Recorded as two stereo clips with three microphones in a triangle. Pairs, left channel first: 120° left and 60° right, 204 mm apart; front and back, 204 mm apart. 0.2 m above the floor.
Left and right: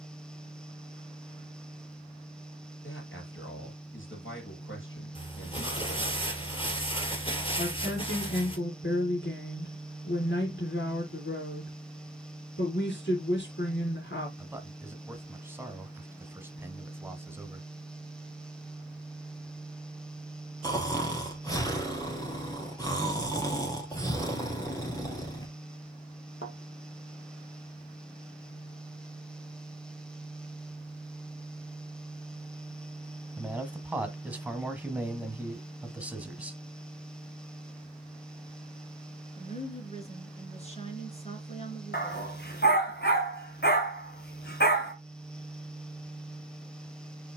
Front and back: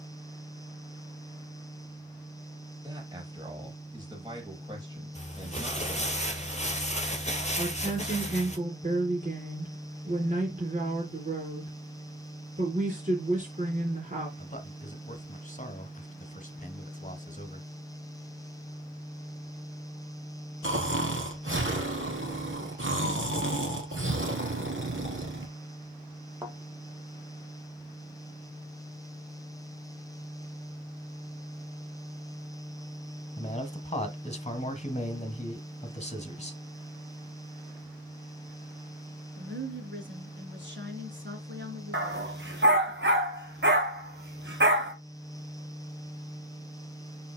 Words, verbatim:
That, after all, is the vital question. Our champion ankle barely gained when night devoured the road, but we stood whispering in the house. A button isn't worth much sorrow after the first pang of its loss is over. The man of the pot is far more humane than he of the scissors. The moon had risen and was shining softly on the river.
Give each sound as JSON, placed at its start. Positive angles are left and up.
{"t": 2.8, "sound": "a man speaking", "azimuth_deg": 110, "distance_m": 5.0}
{"t": 5.2, "sound": "crumpling", "azimuth_deg": 55, "distance_m": 1.4}
{"t": 7.6, "sound": "a woman speaking", "azimuth_deg": 135, "distance_m": 3.5}
{"t": 14.4, "sound": "a man speaking", "azimuth_deg": 15, "distance_m": 1.3}
{"t": 20.6, "sound": "snoring", "azimuth_deg": -170, "distance_m": 2.0}
{"t": 26.4, "sound": "a thud", "azimuth_deg": 100, "distance_m": 1.8}
{"t": 33.4, "sound": "a man speaking", "azimuth_deg": 20, "distance_m": 1.6}
{"t": 39.4, "sound": "a woman speaking", "azimuth_deg": 175, "distance_m": 3.0}
{"t": 41.9, "sound": "a dog barking", "azimuth_deg": 155, "distance_m": 1.4}